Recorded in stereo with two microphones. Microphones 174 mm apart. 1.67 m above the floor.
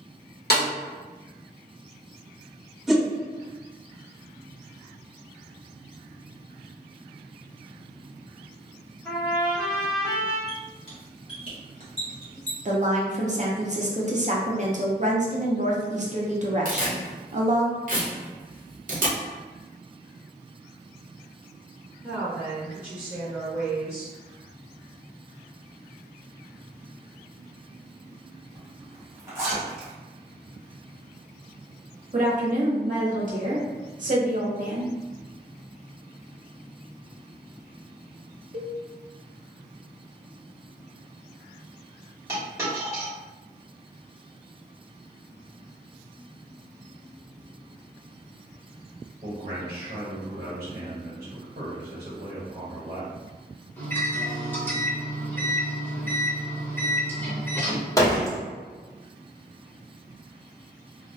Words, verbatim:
The line from San Francisco to Sacramento runs in a northeasterly direction along. Now then, could you sand our waves? Good afternoon, my little dear, said the old man. Old Granny shyly moved out his hand and took hers as it lay upon her lap.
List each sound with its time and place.
0.5 s a snare drum: 65° left (ahead or behind), 0.6 m
2.9 s a whoosh: centre (ahead or behind), 1.8 m
9.1 s a trumpet: 10° left (ahead or behind), 1.3 m
10.5 s a squeak: 35° left (ahead or behind), 1.1 m
12.7 s a woman speaking: 45° right (ahead or behind), 0.6 m
16.6 s tearing paper: 50° right (ahead or behind), 0.8 m
22.0 s a woman speaking: 10° right (ahead or behind), 0.6 m
28.6 s a zipper: 15° right (ahead or behind), 1.3 m
32.1 s a woman speaking: 50° right (ahead or behind), 0.9 m
38.5 s a cowbell: 45° right (ahead or behind), 0.8 m
42.3 s a dropped coin: 15° right (ahead or behind), 1.4 m
49.2 s a man speaking: 45° right (ahead or behind), 1.0 m
53.8 s a microwave: 10° left (ahead or behind), 0.6 m
58.0 s a door slam: 20° left (ahead or behind), 0.7 m